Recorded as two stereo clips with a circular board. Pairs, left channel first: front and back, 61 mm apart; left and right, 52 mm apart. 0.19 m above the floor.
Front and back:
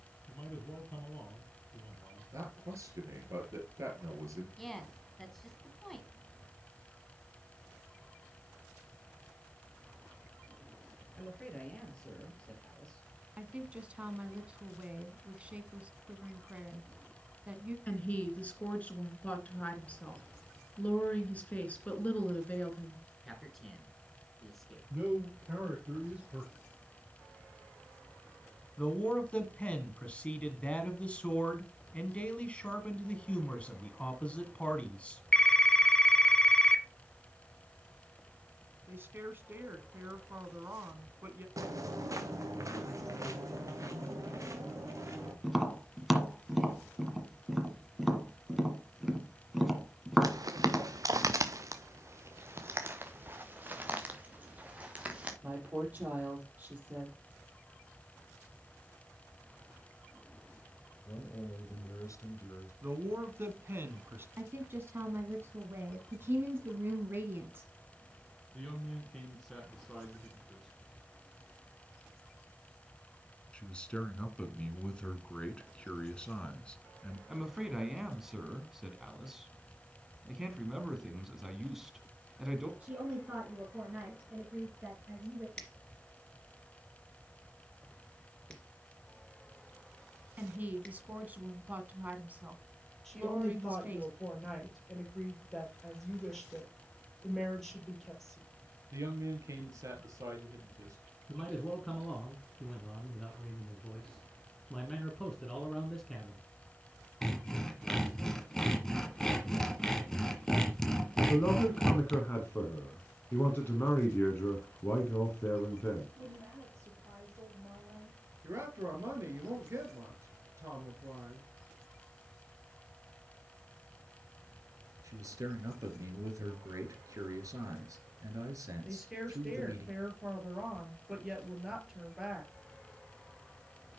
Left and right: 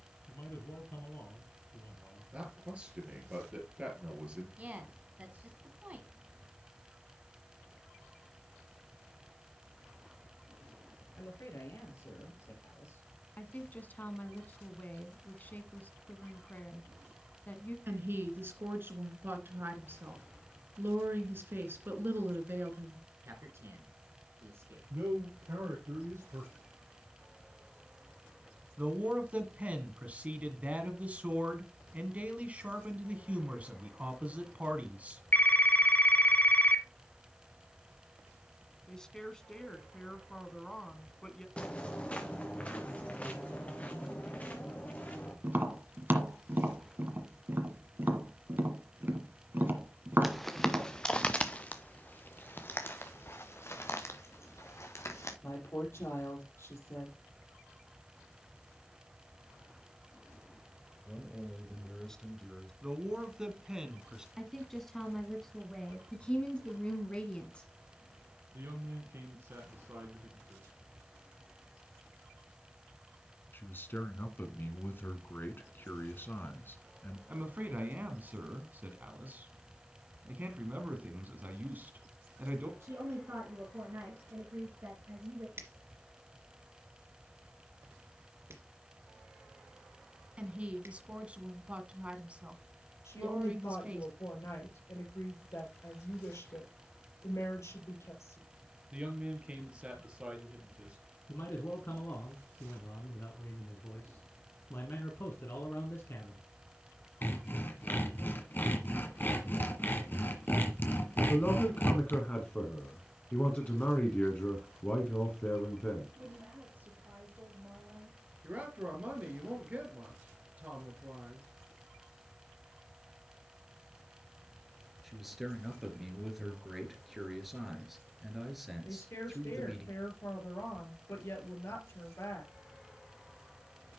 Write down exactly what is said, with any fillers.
You might as well come along, if you don't mind. Not questioning, but that fentanyl was in. Yes, that's just the point. I'm afraid I am, sir, said Alice. I think just how my lips will wave with shapeless, quivering prayers, that you and he, the scourged one, thought to hide himself, lowering his face, but little it availed him. Chapter ten. The Escape. No character is perfect. The war of the pen preceded that of the sword, and daily sharpened the humors of the opposite parties. They scarce dared fare farther on, but yet... My poor child, she said. One only, the nearest and dearest. The war of the pen preceded... I think just how my lips will wave. He came into the room radiant. The young man came and sat beside the visitor. She was staring up at me with her great, curious eyes. And I'm afraid I am, sir, said Alice. I can't remember things as I used, and I don't... She only thought you were poor knight, and agreed that as you would... And he, the scourged one, thought to hide himself. She only thought you were poor knight, and agreed that as you wished it, the marriage should be kept secret. The young man came and sat beside the hypnotist. You might as well come along, he went on without raising his voice. My men are posted all around this cabin. The lover Connachar had for her. He wanted to marry Deirdre, white off fair and fair. Maybe Alex surprised old Marley. If you're after our money, you won't get much, Tom replied. She was staring up at me with her great, curious eyes, and I sensed... They scarce dared fare farther on, but yet would not turn back.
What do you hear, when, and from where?
0.3 s a man speaking: 55° left, 5 m
2.3 s a man speaking: 155° right, 4 m
4.6 s a woman speaking: 80° right, 1.7 m
11.2 s a man speaking: 75° left, 4.5 m
13.4 s a woman speaking: 120° left, 1.3 m
17.9 s a woman speaking: 60° right, 2.5 m
23.2 s a man speaking: 85° right, 3 m
24.9 s a man speaking: 110° right, 3.5 m
28.8 s a man speaking: 55° right, 1.8 m
35.3 s a phone ringing: 70° left, 1.0 m
38.9 s a woman speaking: 160° left, 1.6 m
41.6 s footsteps: 155° left, 1.9 m; by 45.3 s 145° left, 4 m
45.4 s tapping: 90° right, 1.5 m
50.2 s footsteps: straight behind, 1.2 m; by 55.3 s 110° left, 2.5 m
55.4 s a woman speaking: 120° left, 5 m
61.0 s a man speaking: 10° left, 2.5 m
62.8 s a man speaking: 160° right, 1.7 m
64.4 s a woman speaking: 170° left, 1.3 m
66.1 s a woman speaking: 150° left, 1.5 m
68.5 s a man speaking: 80° right, 2.5 m
73.5 s a man speaking: 65° left, 1.7 m
77.3 s a man speaking: 100° right, 2.0 m
82.8 s a woman speaking: 115° right, 2.5 m
85.6 s a finger snap: 75° right, 2.5 m
90.4 s a woman speaking: 140° right, 1.7 m
93.0 s a woman speaking: 85° left, 5.5 m
98.9 s a man speaking: 155° right, 3.5 m
101.3 s a man speaking: 80° left, 1.5 m
107.2 s sawing: 80° left, 1.6 m
111.2 s a man speaking: 45° left, 1.6 m
116.2 s a woman speaking: 145° right, 5 m
118.4 s a man speaking: 145° right, 3.5 m
125.0 s a man speaking: 175° right, 3 m
128.8 s a woman speaking: 100° left, 4 m